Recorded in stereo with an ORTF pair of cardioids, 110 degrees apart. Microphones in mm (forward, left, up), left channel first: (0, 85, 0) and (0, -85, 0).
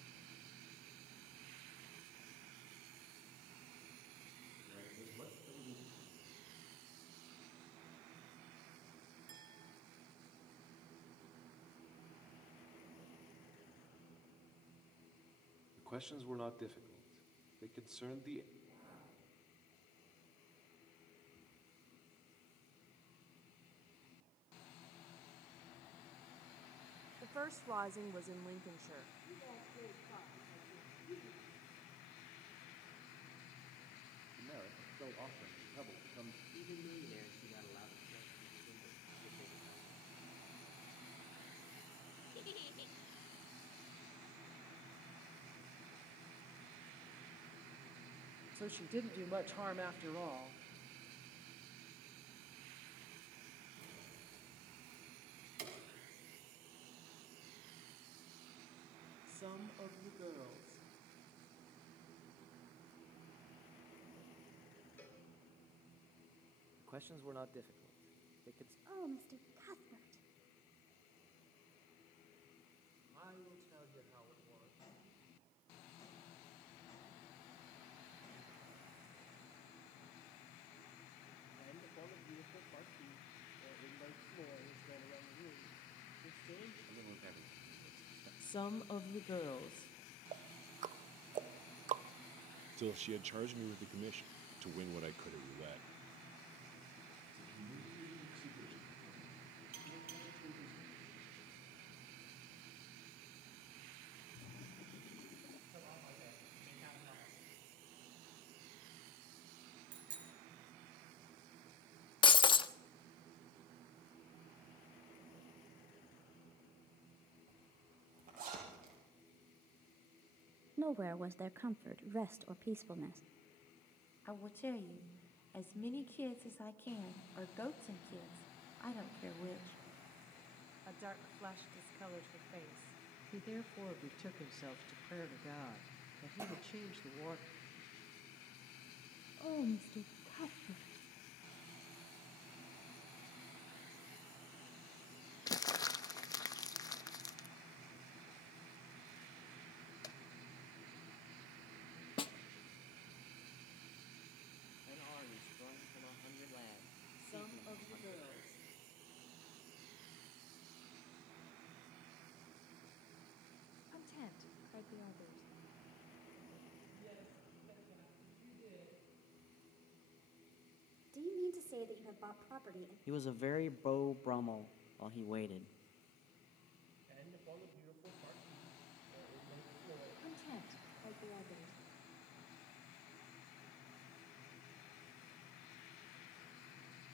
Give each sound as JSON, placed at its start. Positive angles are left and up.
{"t": 4.6, "sound": "a man speaking", "azimuth_deg": -25, "distance_m": 9.5}
{"t": 9.3, "sound": "a clink", "azimuth_deg": -55, "distance_m": 3.5}
{"t": 15.8, "sound": "a man speaking", "azimuth_deg": -5, "distance_m": 2.0}
{"t": 18.5, "sound": "a whoosh", "azimuth_deg": -30, "distance_m": 7.5}
{"t": 21.4, "sound": "a cupboard door", "azimuth_deg": 0, "distance_m": 7.0}
{"t": 27.2, "sound": "a woman speaking", "azimuth_deg": -15, "distance_m": 0.6}
{"t": 29.2, "sound": "a woman speaking", "azimuth_deg": 35, "distance_m": 3.5}
{"t": 34.4, "sound": "a man speaking", "azimuth_deg": -15, "distance_m": 1.8}
{"t": 36.5, "sound": "a man speaking", "azimuth_deg": 60, "distance_m": 3.0}
{"t": 42.4, "sound": "a giggle", "azimuth_deg": 65, "distance_m": 0.7}
{"t": 48.5, "sound": "a woman speaking", "azimuth_deg": -10, "distance_m": 1.4}
{"t": 53.8, "sound": "keys jangling", "azimuth_deg": -65, "distance_m": 6.5}
{"t": 59.3, "sound": "a woman speaking", "azimuth_deg": -35, "distance_m": 2.5}
{"t": 65.0, "sound": "a cowbell", "azimuth_deg": 10, "distance_m": 5.0}
{"t": 66.8, "sound": "a man speaking", "azimuth_deg": -10, "distance_m": 0.8}
{"t": 68.8, "sound": "a woman speaking", "azimuth_deg": -15, "distance_m": 1.9}
{"t": 73.1, "sound": "a man speaking", "azimuth_deg": -20, "distance_m": 3.0}
{"t": 74.8, "sound": "footsteps", "azimuth_deg": 30, "distance_m": 6.0}
{"t": 81.6, "sound": "a man speaking", "azimuth_deg": 50, "distance_m": 1.6}
{"t": 86.9, "sound": "a man speaking", "azimuth_deg": -60, "distance_m": 1.6}
{"t": 88.4, "sound": "a woman speaking", "azimuth_deg": 30, "distance_m": 1.0}
{"t": 90.3, "sound": "ticking", "azimuth_deg": -50, "distance_m": 0.6}
{"t": 92.8, "sound": "a man speaking", "azimuth_deg": -45, "distance_m": 0.6}
{"t": 97.3, "sound": "a man speaking", "azimuth_deg": -35, "distance_m": 9.0}
{"t": 99.7, "sound": "a bell", "azimuth_deg": -65, "distance_m": 6.5}
{"t": 104.3, "sound": "a splash", "azimuth_deg": 50, "distance_m": 0.9}
{"t": 105.7, "sound": "a man speaking", "azimuth_deg": -60, "distance_m": 6.5}
{"t": 109.9, "sound": "a bicycle bell", "azimuth_deg": -50, "distance_m": 5.5}
{"t": 112.2, "sound": "breaking glass", "azimuth_deg": 30, "distance_m": 1.0}
{"t": 117.5, "sound": "a zipper", "azimuth_deg": -60, "distance_m": 10.0}
{"t": 120.8, "sound": "a woman speaking", "azimuth_deg": -15, "distance_m": 0.9}
{"t": 124.2, "sound": "a woman speaking", "azimuth_deg": 15, "distance_m": 1.9}
{"t": 130.8, "sound": "a woman speaking", "azimuth_deg": -10, "distance_m": 1.7}
{"t": 133.3, "sound": "a woman speaking", "azimuth_deg": 5, "distance_m": 1.5}
{"t": 136.4, "sound": "a cough", "azimuth_deg": -15, "distance_m": 3.0}
{"t": 139.4, "sound": "a woman speaking", "azimuth_deg": 40, "distance_m": 0.9}
{"t": 145.5, "sound": "crumpling", "azimuth_deg": 20, "distance_m": 0.6}
{"t": 152.2, "sound": "a snare drum", "azimuth_deg": 30, "distance_m": 0.8}
{"t": 154.9, "sound": "a man speaking", "azimuth_deg": 55, "distance_m": 1.6}
{"t": 157.2, "sound": "a woman speaking", "azimuth_deg": 35, "distance_m": 2.5}
{"t": 163.9, "sound": "a woman speaking", "azimuth_deg": 65, "distance_m": 1.0}
{"t": 166.9, "sound": "a woman speaking", "azimuth_deg": -50, "distance_m": 6.0}
{"t": 171.1, "sound": "a woman speaking", "azimuth_deg": -20, "distance_m": 2.5}
{"t": 173.1, "sound": "a man speaking", "azimuth_deg": 45, "distance_m": 0.7}
{"t": 177.1, "sound": "a man speaking", "azimuth_deg": -60, "distance_m": 4.5}
{"t": 180.2, "sound": "a woman speaking", "azimuth_deg": 45, "distance_m": 3.5}